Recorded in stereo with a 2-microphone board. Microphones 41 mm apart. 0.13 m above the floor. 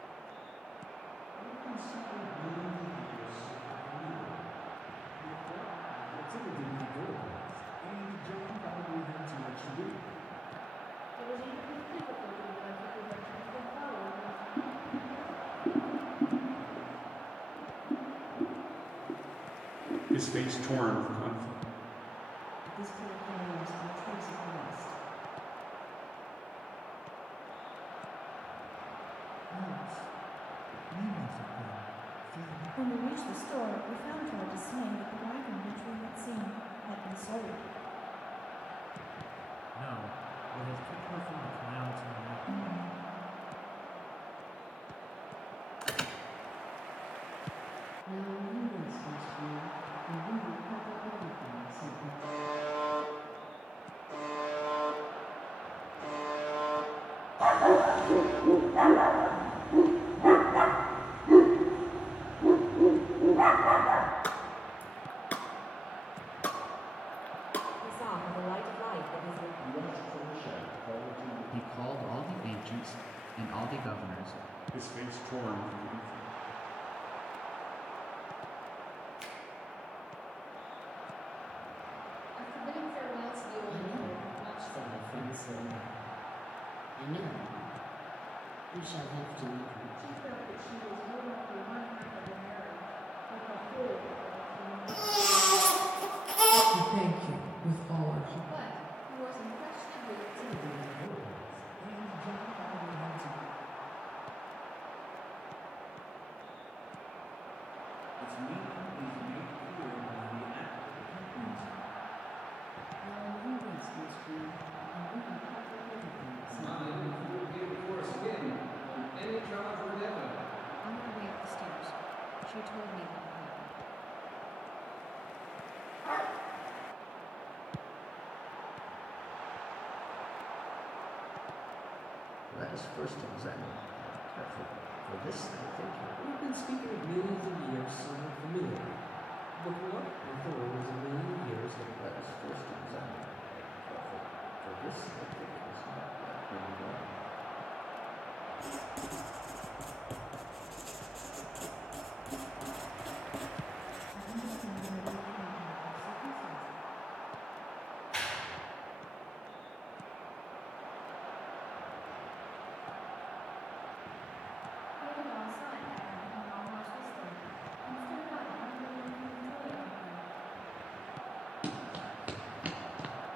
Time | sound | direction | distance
1.4 | a man speaking | 60° right (ahead or behind) | 4.5 m
6.3 | a man speaking | 35° left (ahead or behind) | 2.5 m
11.2 | a woman speaking | 75° right (ahead or behind) | 5 m
14.6 | boiling | 55° left (ahead or behind) | 1.5 m
20.1 | a man speaking | 20° right (ahead or behind) | 2.5 m
22.6 | a woman speaking | 5° right (ahead or behind) | 2 m
29.5 | a man speaking | 15° left (ahead or behind) | 1.2 m
32.8 | a woman speaking | 70° left (ahead or behind) | 3 m
39.8 | a man speaking | 15° left (ahead or behind) | 1.2 m
42.5 | a ringtone | 45° left (ahead or behind) | 1.5 m
45.8 | an alarm | 15° left (ahead or behind) | 0.7 m
48.1 | a woman speaking | 65° right (ahead or behind) | 4 m
52.2 | a buzzer | 70° right (ahead or behind) | 5 m
57.4 | a dog barking | 25° right (ahead or behind) | 1.1 m
64.2 | a pop | 45° left (ahead or behind) | 1.0 m
67.8 | a woman speaking | 65° left (ahead or behind) | 3 m
69.6 | a man speaking | 40° right (ahead or behind) | 5 m
71.5 | a man speaking | 20° left (ahead or behind) | 1.1 m
74.7 | a man speaking | 60° right (ahead or behind) | 2.5 m
79.2 | a finger snap | 15° right (ahead or behind) | 3 m
82.3 | a woman speaking | centre (ahead or behind) | 5.5 m
83.7 | a woman speaking | 40° right (ahead or behind) | 3 m
90.0 | a woman speaking | 75° right (ahead or behind) | 4.5 m
94.9 | a baby crying | 5° left (ahead or behind) | 2.5 m
96.7 | a woman speaking | 35° right (ahead or behind) | 2 m
98.5 | a woman speaking | 45° right (ahead or behind) | 4.5 m
100.3 | a man speaking | 55° right (ahead or behind) | 3.5 m
108.2 | a man speaking | 45° right (ahead or behind) | 3.5 m
113.0 | a woman speaking | 50° right (ahead or behind) | 2.5 m
116.5 | a man speaking | 5° right (ahead or behind) | 5 m
120.8 | a woman speaking | 5° right (ahead or behind) | 1.1 m
126.0 | a dog barking | 30° left (ahead or behind) | 2.5 m
132.5 | a man speaking | 20° left (ahead or behind) | 1.7 m
136.2 | a man speaking | 40° left (ahead or behind) | 3 m
142.0 | a man speaking | 50° left (ahead or behind) | 2.5 m
148.6 | writing | centre (ahead or behind) | 1.1 m
154.1 | a woman speaking | 5° right (ahead or behind) | 1.7 m
158.1 | a clap | 20° left (ahead or behind) | 2 m
165.0 | a woman speaking | centre (ahead or behind) | 5.5 m
171.6 | running footsteps | 40° right (ahead or behind) | 2 m